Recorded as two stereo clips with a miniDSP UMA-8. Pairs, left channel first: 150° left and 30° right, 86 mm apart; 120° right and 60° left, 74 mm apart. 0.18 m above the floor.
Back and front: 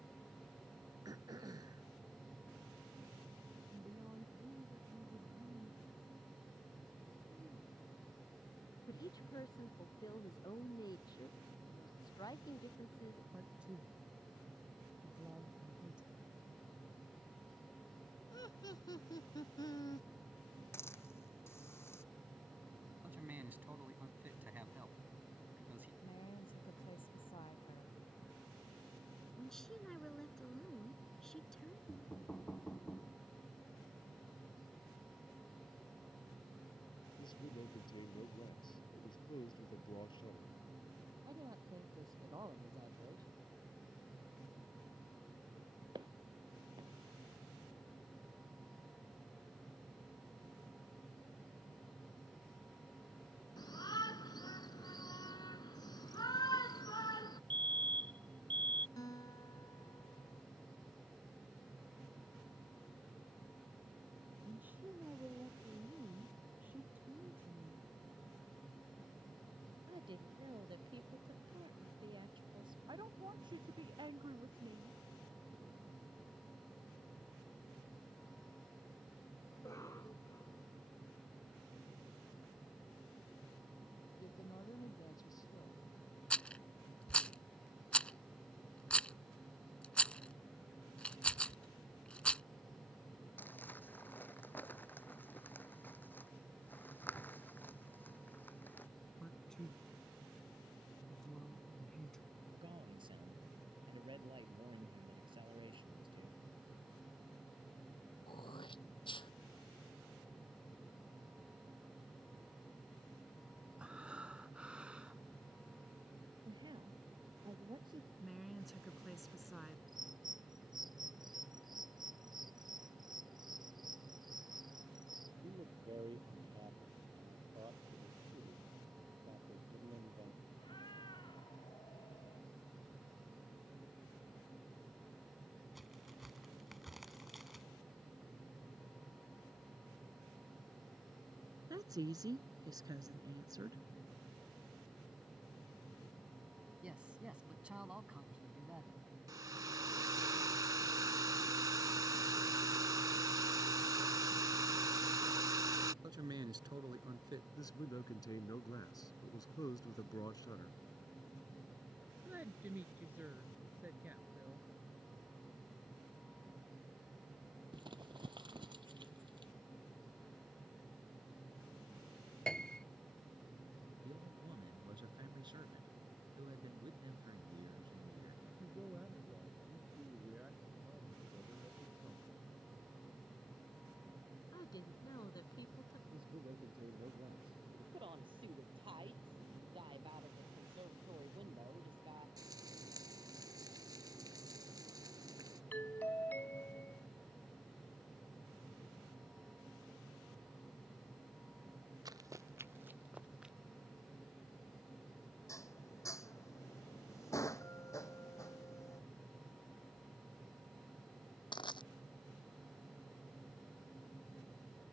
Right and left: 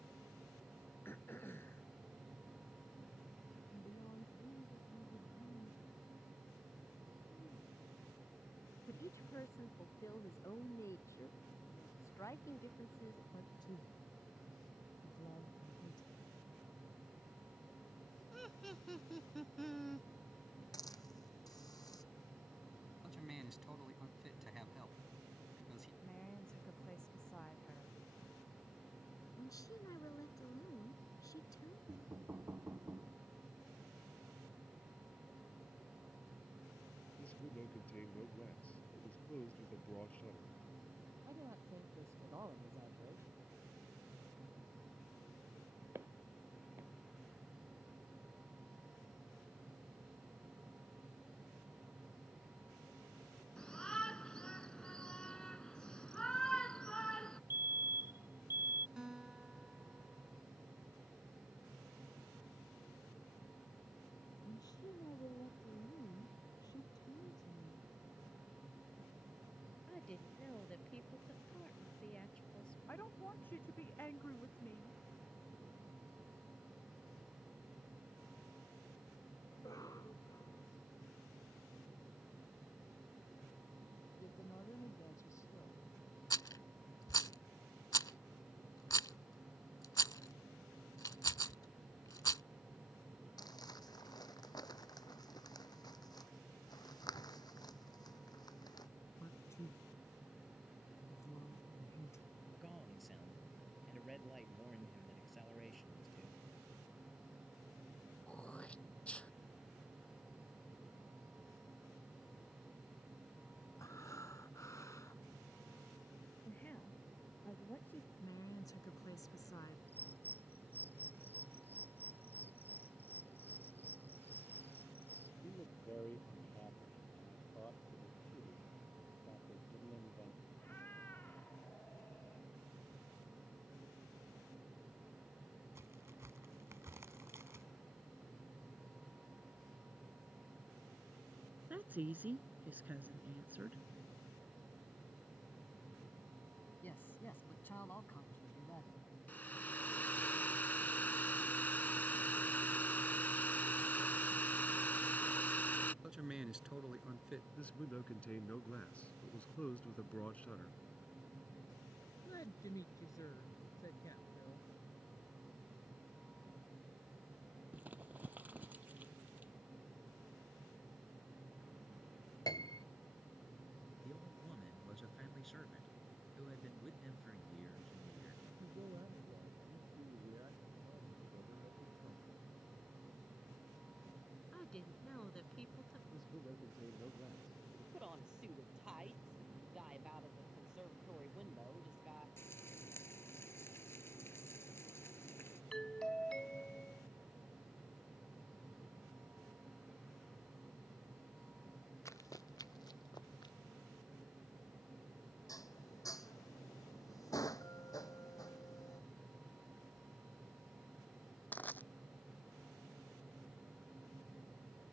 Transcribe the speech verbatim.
Could each person fulfill his own nature, striking differences apart between them, love and hate? Such a man is totally unfit to have help, because he... Man took a place beside her. When she and I were left alone, she turned me. This window contained no glass. It was closed with a broad shutter. I do not think this at all an exaggeration. When she and I were left alone, she turned to me. I didn't know that people took part in theatricals. I don't want you to be angry with me. Yet the northern dance was slow. Part two. Love and hate. A gong sounded, and a red light warned him that acceleration was due. And how? Like what did Marion took her place beside? He looked very unhappy, and I thought it was pity that they didn't invent it. That's easy, his cousin answered. Yes, yes, but child Alcon can do that. Such a man is totally unfit. This window contained no glass. It was closed with a broad shutter. Bread beneath dessert, said Captain Bill. The old woman was a family servant who had been with them for years and years. To go at it right, you two react calmly together like a couple. I didn't know that people took... This window contained no glass. Put on a suit of tights and dive out of the conservatory window. This guy...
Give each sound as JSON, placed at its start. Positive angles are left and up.
{"t": 1.1, "sound": "throat clearing", "azimuth_deg": -65}
{"t": 3.7, "sound": "a woman speaking", "azimuth_deg": -90}
{"t": 8.9, "sound": "a woman speaking", "azimuth_deg": -165}
{"t": 13.3, "sound": "a man speaking", "azimuth_deg": -110}
{"t": 18.3, "sound": "laughter", "azimuth_deg": 155}
{"t": 20.7, "sound": "a hiss", "azimuth_deg": -150}
{"t": 23.0, "sound": "a man speaking", "azimuth_deg": -15}
{"t": 26.0, "sound": "a woman speaking", "azimuth_deg": 160}
{"t": 29.4, "sound": "a woman speaking", "azimuth_deg": -125}
{"t": 31.9, "sound": "knocking", "azimuth_deg": 85}
{"t": 37.2, "sound": "a man speaking", "azimuth_deg": 170}
{"t": 41.2, "sound": "a man speaking", "azimuth_deg": 15}
{"t": 46.0, "sound": "footsteps", "azimuth_deg": 5}
{"t": 53.6, "sound": "a shout", "azimuth_deg": 165}
{"t": 57.5, "sound": "a fire alarm", "azimuth_deg": -135}
{"t": 59.0, "sound": "a guitar", "azimuth_deg": 135}
{"t": 64.4, "sound": "a woman speaking", "azimuth_deg": -100}
{"t": 69.9, "sound": "a woman speaking", "azimuth_deg": -45}
{"t": 72.9, "sound": "a woman speaking", "azimuth_deg": -55}
{"t": 79.5, "sound": "a cough", "azimuth_deg": -155}
{"t": 84.2, "sound": "a woman speaking", "azimuth_deg": -165}
{"t": 86.3, "sound": "a rattle", "azimuth_deg": -135}
{"t": 93.4, "sound": "crumpling", "azimuth_deg": -140}
{"t": 99.2, "sound": "a man speaking", "azimuth_deg": -130}
{"t": 102.5, "sound": "a man speaking", "azimuth_deg": -30}
{"t": 108.3, "sound": "throat clearing", "azimuth_deg": 165}
{"t": 113.8, "sound": "breathing", "azimuth_deg": -105}
{"t": 116.5, "sound": "a woman speaking", "azimuth_deg": -55}
{"t": 118.2, "sound": "a woman speaking", "azimuth_deg": -120}
{"t": 119.9, "sound": "a bird", "azimuth_deg": -60}
{"t": 125.4, "sound": "a man speaking", "azimuth_deg": -55}
{"t": 130.6, "sound": "a cat meowing", "azimuth_deg": 180}
{"t": 135.8, "sound": "a crack", "azimuth_deg": 60}
{"t": 141.7, "sound": "a woman speaking", "azimuth_deg": 0}
{"t": 146.8, "sound": "a man speaking", "azimuth_deg": -95}
{"t": 149.3, "sound": "a hair dryer", "azimuth_deg": -60}
{"t": 156.0, "sound": "a man speaking", "azimuth_deg": -20}
{"t": 157.6, "sound": "a man speaking", "azimuth_deg": 175}
{"t": 162.2, "sound": "a woman speaking", "azimuth_deg": -95}
{"t": 167.7, "sound": "crumpling", "azimuth_deg": -5}
{"t": 172.5, "sound": "a piano", "azimuth_deg": -130}
{"t": 174.0, "sound": "a man speaking", "azimuth_deg": -35}
{"t": 178.4, "sound": "a man speaking", "azimuth_deg": 45}
{"t": 184.5, "sound": "a woman speaking", "azimuth_deg": 165}
{"t": 186.1, "sound": "a man speaking", "azimuth_deg": -30}
{"t": 187.9, "sound": "a woman speaking", "azimuth_deg": -20}
{"t": 192.4, "sound": "frying", "azimuth_deg": -70}
{"t": 195.7, "sound": "a doorbell", "azimuth_deg": 180}
{"t": 202.1, "sound": "running footsteps", "azimuth_deg": -75}
{"t": 205.5, "sound": "dishes clattering", "azimuth_deg": -155}
{"t": 211.5, "sound": "crushing", "azimuth_deg": 175}